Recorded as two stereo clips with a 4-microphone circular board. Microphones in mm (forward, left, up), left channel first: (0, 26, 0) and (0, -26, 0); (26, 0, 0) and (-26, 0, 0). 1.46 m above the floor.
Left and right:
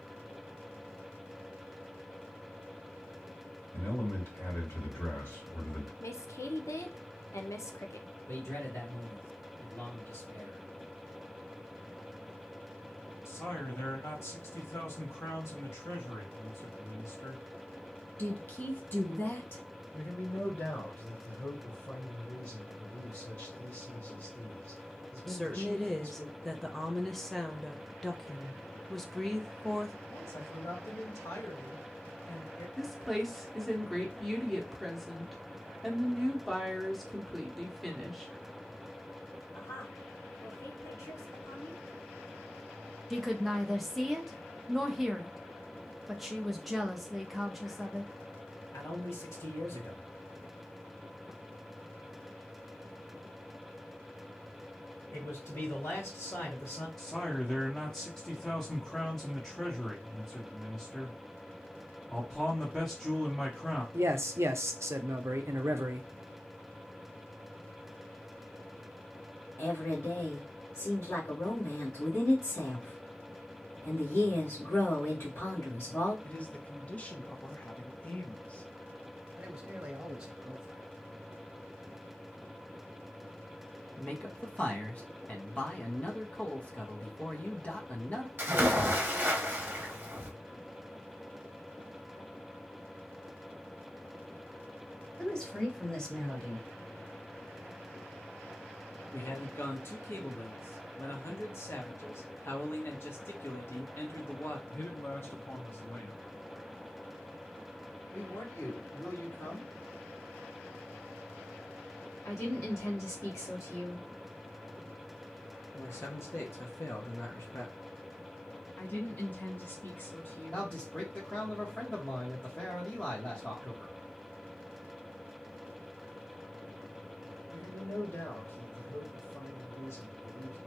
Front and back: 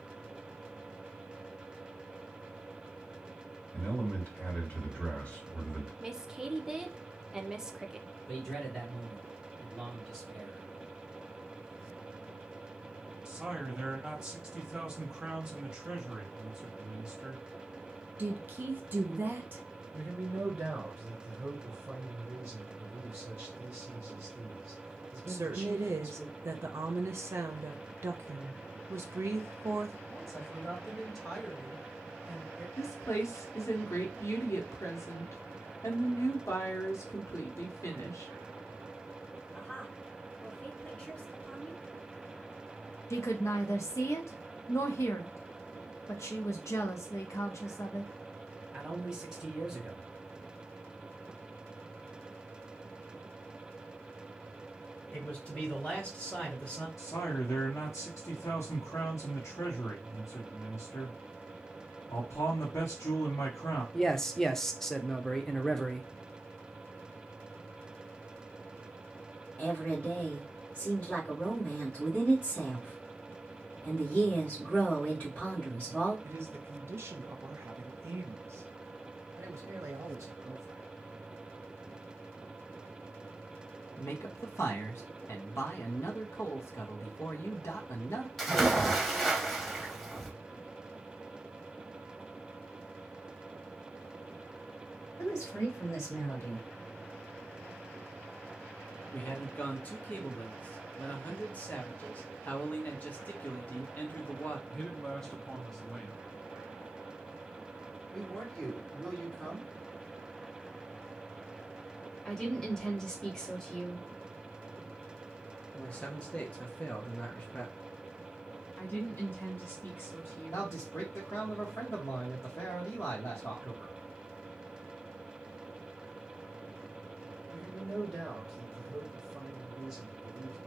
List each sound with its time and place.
3.7 s a man speaking: 65° left, 2.5 m
6.0 s a woman speaking: 100° left, 0.6 m
8.3 s a man speaking: 85° left, 1.5 m
13.2 s a man speaking: 105° left, 1.6 m
18.2 s a woman speaking: 130° left, 1.0 m
19.9 s a man speaking: 120° left, 1.0 m
25.3 s a woman speaking: 170° left, 0.6 m
30.1 s a woman speaking: 90° left, 1.6 m
32.8 s a woman speaking: straight ahead, 0.9 m
39.5 s a woman speaking: 80° left, 2.0 m
43.1 s a woman speaking: 5° right, 0.5 m
48.7 s a man speaking: 105° left, 1.7 m
55.1 s a man speaking: 65° left, 2 m
57.0 s a man speaking: 5° left, 0.9 m
63.9 s a man speaking: 80° right, 0.5 m
69.6 s a woman speaking: 70° left, 1.3 m
76.2 s a man speaking: 150° left, 0.8 m
79.4 s a man speaking: 160° right, 0.6 m
84.0 s a man speaking: 25° left, 0.7 m
88.4 s a splash: 85° right, 0.9 m
95.2 s a woman speaking: 10° left, 1.2 m
99.1 s a man speaking: 55° left, 1.0 m
104.7 s a man speaking: 80° left, 0.5 m
108.1 s a man speaking: 80° left, 2.0 m
112.2 s a woman speaking: 80° left, 1.4 m
115.7 s a man speaking: 65° left, 0.6 m
118.8 s a woman speaking: 45° left, 1.6 m
120.5 s a man speaking: 30° left, 0.9 m
127.5 s a man speaking: 100° left, 1.7 m